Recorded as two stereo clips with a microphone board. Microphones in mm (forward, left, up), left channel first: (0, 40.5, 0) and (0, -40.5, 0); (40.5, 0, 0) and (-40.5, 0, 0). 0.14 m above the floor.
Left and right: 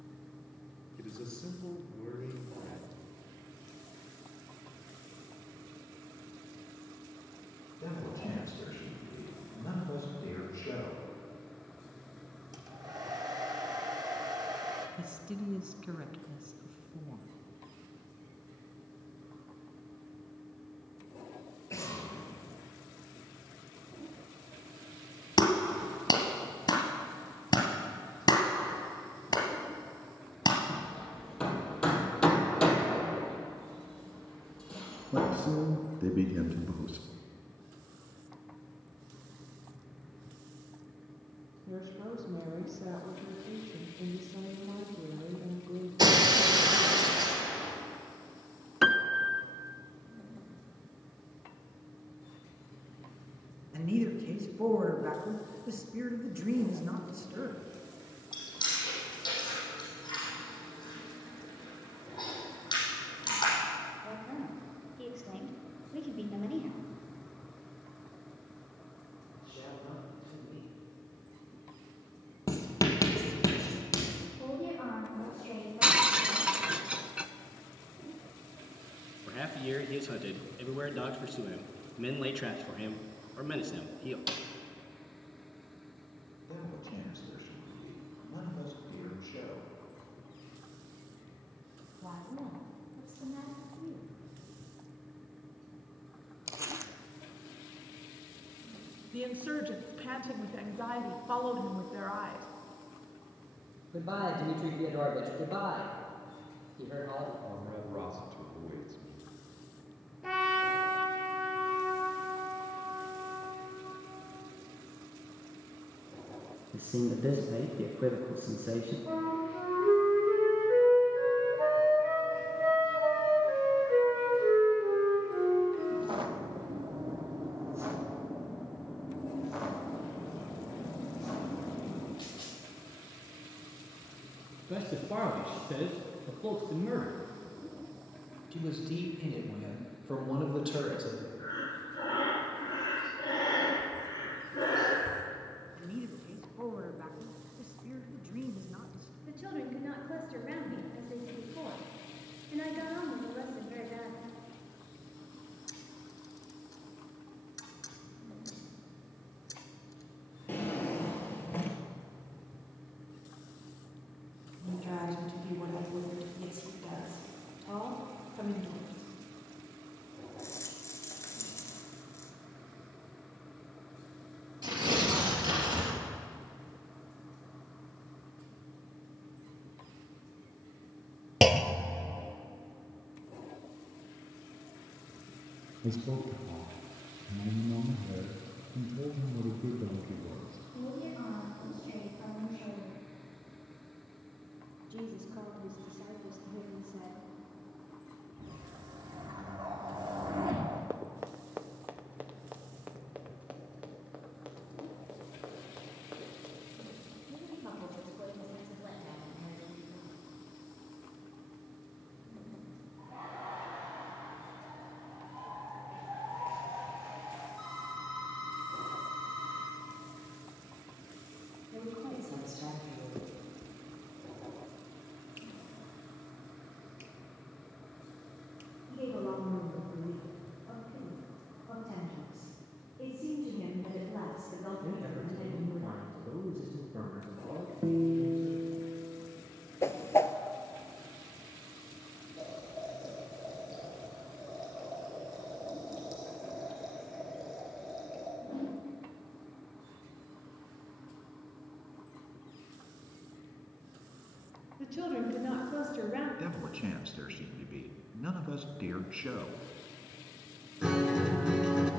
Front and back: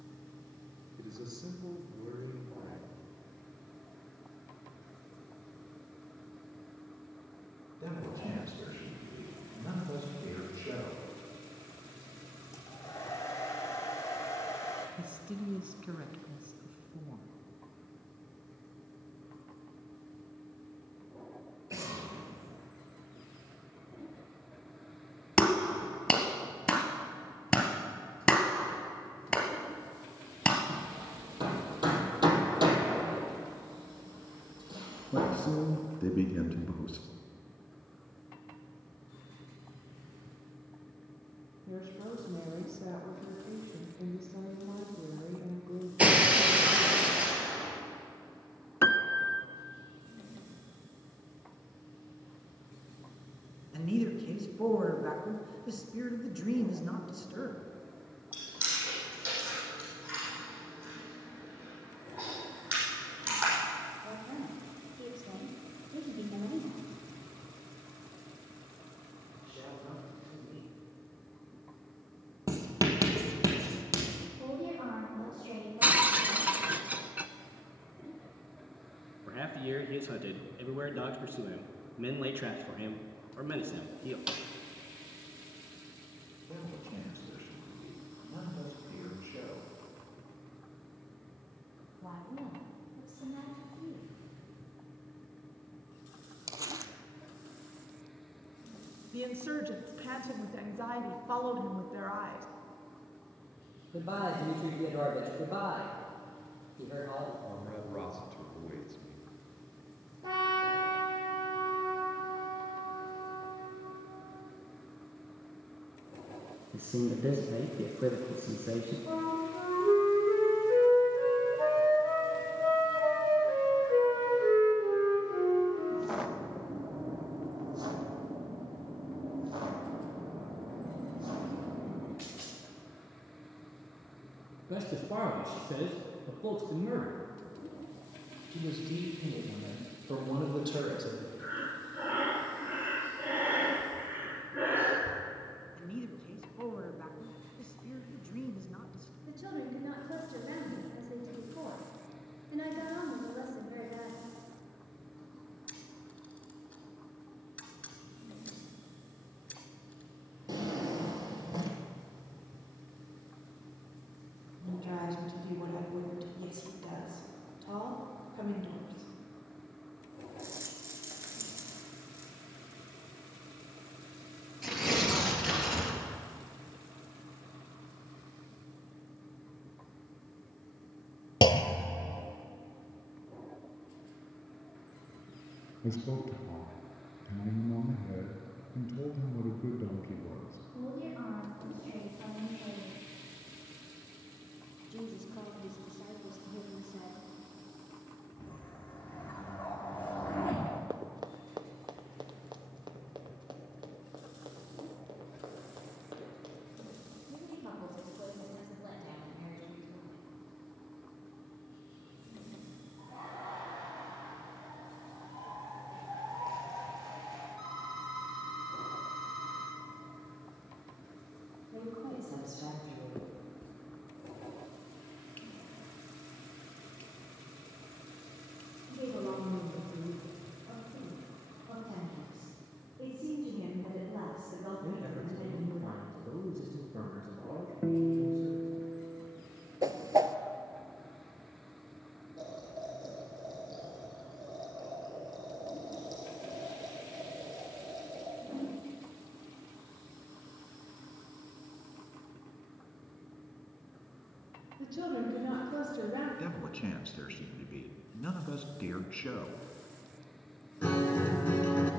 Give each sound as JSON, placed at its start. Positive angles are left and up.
{"t": 1.0, "sound": "a man speaking", "azimuth_deg": 170, "distance_m": 2.5}
{"t": 7.8, "sound": "a man speaking", "azimuth_deg": 145, "distance_m": 5.0}
{"t": 12.5, "sound": "a hair dryer", "azimuth_deg": -55, "distance_m": 1.4}
{"t": 15.0, "sound": "a woman speaking", "azimuth_deg": -140, "distance_m": 1.1}
{"t": 21.7, "sound": "an explosion", "azimuth_deg": 135, "distance_m": 1.6}
{"t": 25.4, "sound": "a clap", "azimuth_deg": 80, "distance_m": 2.0}
{"t": 30.7, "sound": "hammering", "azimuth_deg": 170, "distance_m": 3.0}
{"t": 35.1, "sound": "a man speaking", "azimuth_deg": -50, "distance_m": 1.1}
{"t": 41.7, "sound": "a woman speaking", "azimuth_deg": -130, "distance_m": 3.0}
{"t": 46.0, "sound": "breaking glass", "azimuth_deg": -110, "distance_m": 1.8}
{"t": 48.8, "sound": "a piano", "azimuth_deg": 0, "distance_m": 0.8}
{"t": 53.7, "sound": "a man speaking", "azimuth_deg": -95, "distance_m": 1.8}
{"t": 58.3, "sound": "chewing", "azimuth_deg": 115, "distance_m": 6.5}
{"t": 64.0, "sound": "a woman speaking", "azimuth_deg": -175, "distance_m": 3.0}
{"t": 69.3, "sound": "a man speaking", "azimuth_deg": 115, "distance_m": 5.0}
{"t": 72.5, "sound": "writing", "azimuth_deg": 135, "distance_m": 1.8}
{"t": 74.4, "sound": "a woman speaking", "azimuth_deg": 160, "distance_m": 5.5}
{"t": 75.8, "sound": "breaking glass", "azimuth_deg": -150, "distance_m": 0.5}
{"t": 79.3, "sound": "a man speaking", "azimuth_deg": -175, "distance_m": 1.2}
{"t": 84.3, "sound": "a snare drum", "azimuth_deg": -100, "distance_m": 1.5}
{"t": 86.5, "sound": "a man speaking", "azimuth_deg": 130, "distance_m": 3.5}
{"t": 92.0, "sound": "a woman speaking", "azimuth_deg": -145, "distance_m": 5.0}
{"t": 96.5, "sound": "crumpling", "azimuth_deg": -140, "distance_m": 0.6}
{"t": 99.1, "sound": "a woman speaking", "azimuth_deg": -145, "distance_m": 1.3}
{"t": 103.9, "sound": "a man speaking", "azimuth_deg": -125, "distance_m": 5.0}
{"t": 107.5, "sound": "a man speaking", "azimuth_deg": -85, "distance_m": 2.5}
{"t": 110.2, "sound": "a trumpet", "azimuth_deg": -175, "distance_m": 2.5}
{"t": 116.7, "sound": "a man speaking", "azimuth_deg": -140, "distance_m": 1.4}
{"t": 119.1, "sound": "a flute", "azimuth_deg": -150, "distance_m": 6.0}
{"t": 125.9, "sound": "footsteps", "azimuth_deg": -90, "distance_m": 2.0}
{"t": 132.2, "sound": "a dropped coin", "azimuth_deg": 125, "distance_m": 7.0}
{"t": 134.7, "sound": "a man speaking", "azimuth_deg": -155, "distance_m": 1.6}
{"t": 138.5, "sound": "a man speaking", "azimuth_deg": -170, "distance_m": 4.0}
{"t": 141.4, "sound": "breathing", "azimuth_deg": 115, "distance_m": 2.5}
{"t": 145.8, "sound": "a man speaking", "azimuth_deg": -45, "distance_m": 1.2}
{"t": 149.3, "sound": "a woman speaking", "azimuth_deg": -160, "distance_m": 3.0}
{"t": 155.7, "sound": "a camera shutter", "azimuth_deg": 70, "distance_m": 2.0}
{"t": 160.5, "sound": "a drawer", "azimuth_deg": 155, "distance_m": 1.6}
{"t": 164.6, "sound": "a woman speaking", "azimuth_deg": -170, "distance_m": 4.0}
{"t": 170.4, "sound": "a rattle", "azimuth_deg": 135, "distance_m": 1.2}
{"t": 174.6, "sound": "tearing paper", "azimuth_deg": -95, "distance_m": 3.0}
{"t": 181.4, "sound": "a clunk", "azimuth_deg": -5, "distance_m": 0.9}
{"t": 185.8, "sound": "a man speaking", "azimuth_deg": -50, "distance_m": 3.0}
{"t": 190.8, "sound": "a woman speaking", "azimuth_deg": 130, "distance_m": 4.5}
{"t": 194.9, "sound": "a woman speaking", "azimuth_deg": -100, "distance_m": 3.5}
{"t": 198.4, "sound": "a whoosh", "azimuth_deg": -70, "distance_m": 2.0}
{"t": 200.9, "sound": "running footsteps", "azimuth_deg": -140, "distance_m": 0.5}
{"t": 207.3, "sound": "a woman speaking", "azimuth_deg": -145, "distance_m": 7.0}
{"t": 213.0, "sound": "laughter", "azimuth_deg": -150, "distance_m": 2.5}
{"t": 217.6, "sound": "a phone ringing", "azimuth_deg": 175, "distance_m": 3.5}
{"t": 221.7, "sound": "a woman speaking", "azimuth_deg": -135, "distance_m": 6.5}
{"t": 223.2, "sound": "a finger snap", "azimuth_deg": -55, "distance_m": 1.4}
{"t": 228.9, "sound": "a woman speaking", "azimuth_deg": 165, "distance_m": 5.0}
{"t": 234.8, "sound": "a man speaking", "azimuth_deg": -140, "distance_m": 2.5}
{"t": 237.8, "sound": "a guitar", "azimuth_deg": -95, "distance_m": 0.9}
{"t": 239.8, "sound": "a whoosh", "azimuth_deg": 145, "distance_m": 0.6}
{"t": 242.4, "sound": "boiling", "azimuth_deg": -170, "distance_m": 3.0}
{"t": 248.4, "sound": "a whoosh", "azimuth_deg": 130, "distance_m": 6.5}
{"t": 254.8, "sound": "a woman speaking", "azimuth_deg": -175, "distance_m": 3.5}
{"t": 256.4, "sound": "a man speaking", "azimuth_deg": -40, "distance_m": 1.1}
{"t": 260.8, "sound": "a guitar", "azimuth_deg": -35, "distance_m": 1.7}